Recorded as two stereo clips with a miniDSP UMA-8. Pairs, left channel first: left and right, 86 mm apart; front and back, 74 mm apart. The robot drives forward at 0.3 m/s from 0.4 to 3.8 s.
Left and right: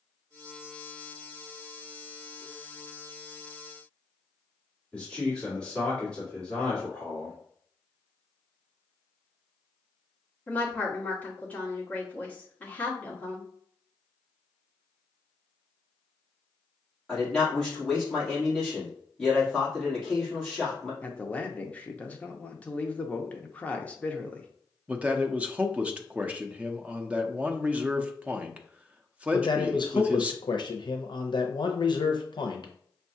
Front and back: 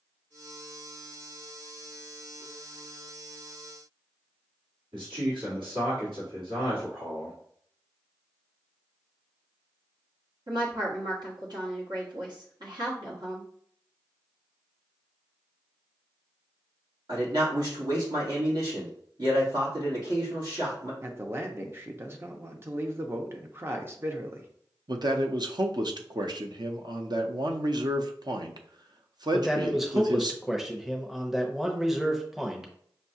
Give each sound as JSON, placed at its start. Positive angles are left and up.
{"t": 4.9, "sound": "a man speaking", "azimuth_deg": 170, "distance_m": 1.8}
{"t": 10.5, "sound": "a woman speaking", "azimuth_deg": 160, "distance_m": 1.5}
{"t": 17.1, "sound": "a man speaking", "azimuth_deg": 175, "distance_m": 1.7}
{"t": 21.0, "sound": "a man speaking", "azimuth_deg": 150, "distance_m": 0.6}
{"t": 24.9, "sound": "a man speaking", "azimuth_deg": -165, "distance_m": 0.6}
{"t": 29.3, "sound": "a man speaking", "azimuth_deg": 95, "distance_m": 0.6}